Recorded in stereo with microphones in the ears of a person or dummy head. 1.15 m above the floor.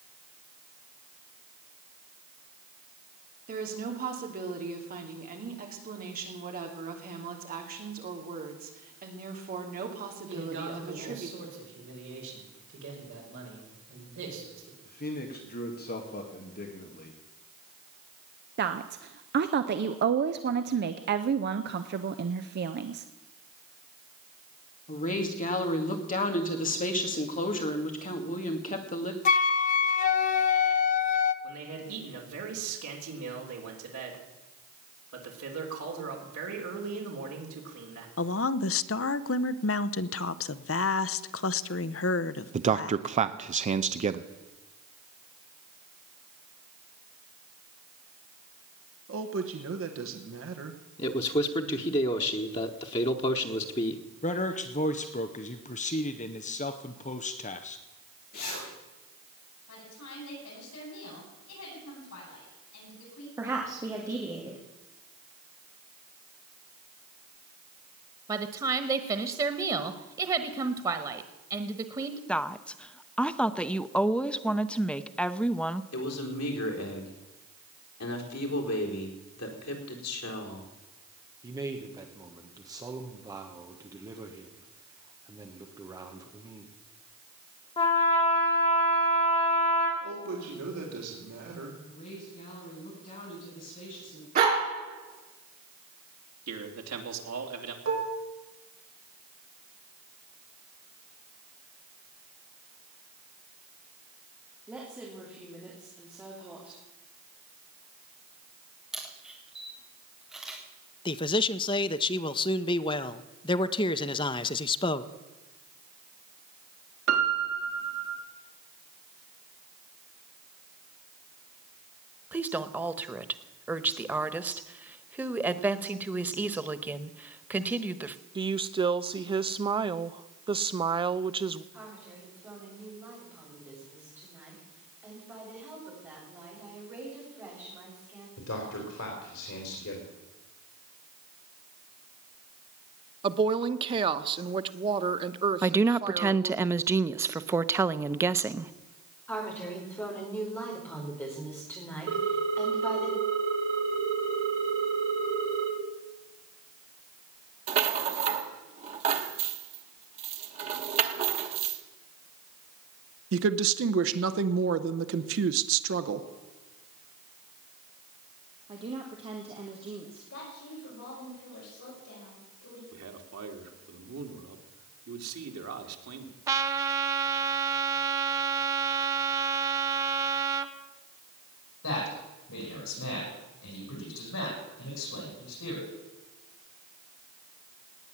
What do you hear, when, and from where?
3.5 s a woman speaking: 40° right (ahead or behind), 3 m
10.3 s a man speaking: 55° right (ahead or behind), 5.5 m
14.8 s a man speaking: 45° left (ahead or behind), 1.9 m
18.6 s a woman speaking: 45° right (ahead or behind), 0.6 m
24.9 s a woman speaking: 40° left (ahead or behind), 2 m
29.2 s a flute: 35° left (ahead or behind), 0.7 m
31.4 s a man speaking: 75° right (ahead or behind), 3.5 m
38.2 s a woman speaking: 65° left (ahead or behind), 0.7 m
42.5 s a man speaking: 30° right (ahead or behind), 0.6 m
49.1 s a man speaking: 55° right (ahead or behind), 1.0 m
51.0 s a man speaking: 30° left (ahead or behind), 1.1 m
54.2 s a man speaking: 35° left (ahead or behind), 0.8 m
58.3 s a zipper: 50° left (ahead or behind), 9.5 m
59.7 s a woman speaking: 90° left, 9 m
63.4 s a woman speaking: 10° right (ahead or behind), 2 m
68.3 s a woman speaking: 20° right (ahead or behind), 1.1 m
72.3 s a woman speaking: 5° left (ahead or behind), 0.6 m
75.9 s a man speaking: 80° left, 4 m
81.4 s a man speaking: 15° right (ahead or behind), 1.2 m
87.8 s a trumpet: 30° left (ahead or behind), 2.5 m
90.0 s a man speaking: 85° right, 3 m
91.8 s a woman speaking: 40° left (ahead or behind), 9.5 m
94.3 s a dog barking: 40° right (ahead or behind), 6.5 m
96.5 s a man speaking: 75° right (ahead or behind), 3 m
97.8 s dishes clattering: 70° right (ahead or behind), 3.5 m
104.7 s a woman speaking: 5° right (ahead or behind), 3 m
108.9 s a camera shutter: centre (ahead or behind), 3.5 m
111.0 s a man speaking: 25° left (ahead or behind), 0.8 m
117.1 s a piano: 70° right (ahead or behind), 3 m
122.3 s a woman speaking: 10° right (ahead or behind), 1.0 m
128.3 s a woman speaking: 20° right (ahead or behind), 0.7 m
131.7 s a woman speaking: 10° right (ahead or behind), 8 m
138.4 s a man speaking: 85° left, 3.5 m
143.2 s a woman speaking: 30° right (ahead or behind), 0.8 m
145.6 s a woman speaking: 15° right (ahead or behind), 0.5 m
149.3 s a woman speaking: 10° left (ahead or behind), 4.5 m
152.1 s a ringtone: 55° right (ahead or behind), 2.5 m
157.7 s a rattle: 35° right (ahead or behind), 1.1 m
163.3 s a woman speaking: 60° right (ahead or behind), 0.7 m
168.7 s a woman speaking: 20° right (ahead or behind), 1.7 m
170.3 s a woman speaking: 75° left (ahead or behind), 5.5 m
172.9 s a man speaking: 80° right, 2.5 m
176.5 s a trumpet: 15° right (ahead or behind), 0.7 m
181.8 s a man speaking: 80° left, 9.5 m